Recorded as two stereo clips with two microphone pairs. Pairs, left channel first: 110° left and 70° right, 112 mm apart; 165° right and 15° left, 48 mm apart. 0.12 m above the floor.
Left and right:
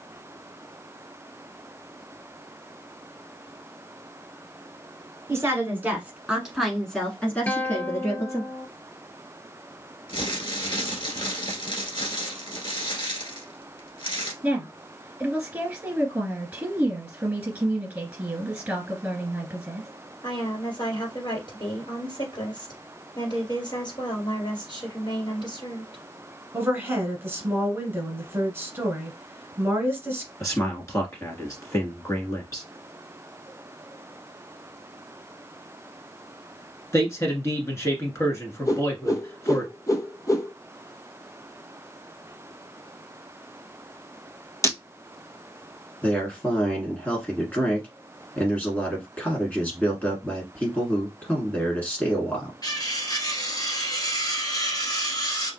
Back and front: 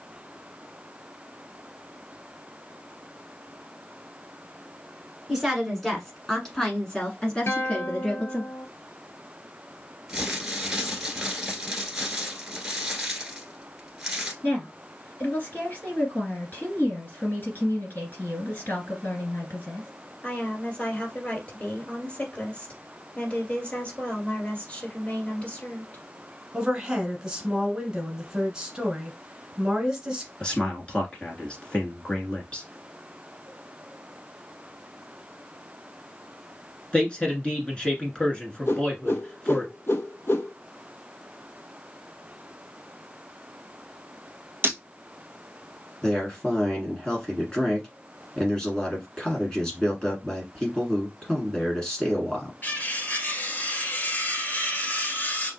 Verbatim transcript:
He sat at his desk, occupying himself as best he could with the driblets of... Now, it will scarcely require two years for me to communicate to you the stock of learning I possess. I am, as I have the right to be, on the sick list, and it is as well my rest should remain undisturbed. Overhead, at the small window in the third story, Marius dis- A smile plucked at his thin, grey lips. Thales had indeed been shaping Persian from boyhood for... They are fine and healthy to drink, and there's a lot of cottages built up by people who come there to stay a while.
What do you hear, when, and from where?
5.3 s a woman speaking: 60° right, 1.3 m; by 8.5 s 155° left, 1.6 m
7.5 s a guitar: 175° right, 0.7 m
10.1 s crumpling: 90° left, 1.3 m
14.4 s a woman speaking: 140° right, 2 m
20.2 s a woman speaking: 140° left, 2 m
26.5 s a woman speaking: 40° right, 1.5 m
30.4 s a man speaking: 145° left, 1.6 m
36.9 s a man speaking: 150° left, 1.4 m
38.6 s a whoosh: 170° left, 0.7 m
44.6 s breaking glass: 50° left, 0.7 m
46.0 s a man speaking: 155° left, 1.3 m
52.6 s cutlery clinking: 155° left, 1.3 m